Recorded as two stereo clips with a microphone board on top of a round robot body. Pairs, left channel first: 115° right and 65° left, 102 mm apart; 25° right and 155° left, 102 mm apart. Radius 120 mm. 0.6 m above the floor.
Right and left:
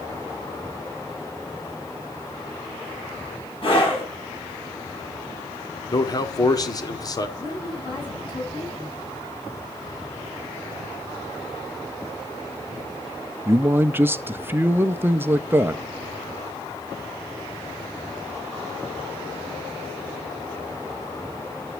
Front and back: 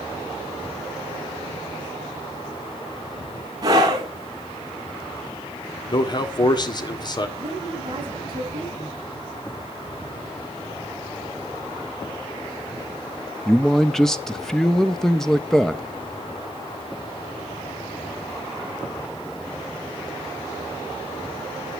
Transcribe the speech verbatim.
Note how force is emphasized. You mind just a few little things like that.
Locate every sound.
3.6 s a scream: 150° right, 7 m
5.9 s a man speaking: 65° right, 2 m
7.4 s a woman speaking: 160° right, 7 m
13.4 s a man speaking: 55° left, 0.8 m